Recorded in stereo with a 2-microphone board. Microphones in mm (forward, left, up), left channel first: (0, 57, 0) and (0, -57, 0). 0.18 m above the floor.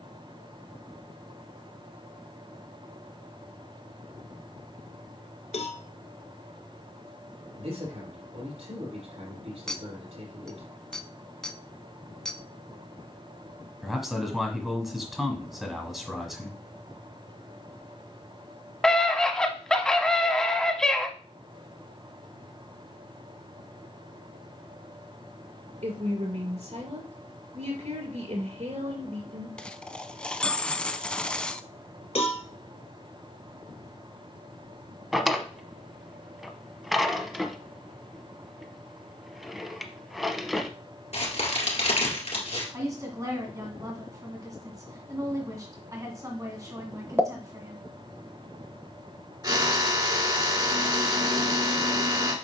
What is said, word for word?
This account, only two of each kind of beastly bird are taken into. Perhaps that is why he holds his tongue, said Alice, rising. If we remain silent, we appear to be inhaling the impact. I used to glare at young Lovett from a distance and only wished I had some way of showing my contempt for him.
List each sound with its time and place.
5.5 s a cowbell: 70° left (ahead or behind), 0.9 m
7.5 s a man speaking: 65° right (ahead or behind), 4 m
9.7 s a clink: 5° left (ahead or behind), 0.8 m
13.8 s a man speaking: centre (ahead or behind), 1.6 m
18.8 s a scream: 5° left (ahead or behind), 1.2 m
25.8 s a woman speaking: 70° right (ahead or behind), 3 m
29.6 s a dropped coin: 10° left (ahead or behind), 0.5 m
32.1 s a cowbell: 65° left (ahead or behind), 3 m
35.1 s a drawer: centre (ahead or behind), 0.9 m
41.1 s a crack: 65° left (ahead or behind), 2.5 m
42.7 s a woman speaking: 30° right (ahead or behind), 1.9 m
47.2 s a pop: 20° right (ahead or behind), 1.1 m
49.4 s a drill: 40° right (ahead or behind), 2.0 m